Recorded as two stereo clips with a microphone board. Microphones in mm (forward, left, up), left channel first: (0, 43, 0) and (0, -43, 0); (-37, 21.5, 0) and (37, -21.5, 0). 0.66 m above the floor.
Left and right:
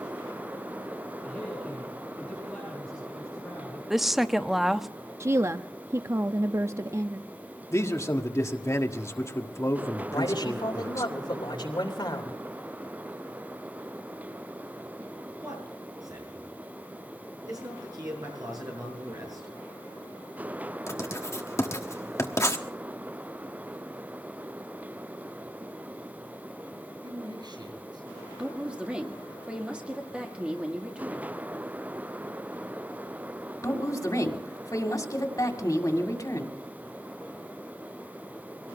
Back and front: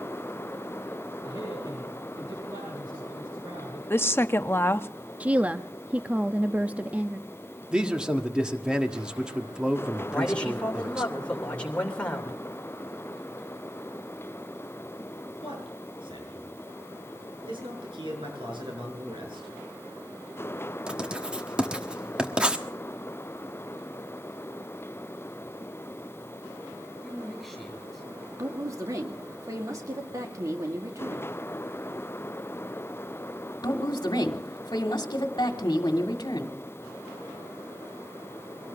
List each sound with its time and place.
1.2 s a man speaking: 5° left, 8 m
3.9 s a woman speaking: 175° right, 0.6 m
5.2 s a woman speaking: 85° right, 0.5 m
7.7 s a man speaking: 45° left, 1.4 m
10.1 s a man speaking: 75° left, 3 m
15.4 s a man speaking: 50° right, 8 m
20.9 s writing: 45° left, 1.2 m
27.0 s a man speaking: 120° right, 6 m
28.4 s a woman speaking: 20° right, 1.4 m
33.6 s a woman speaking: 130° left, 2.0 m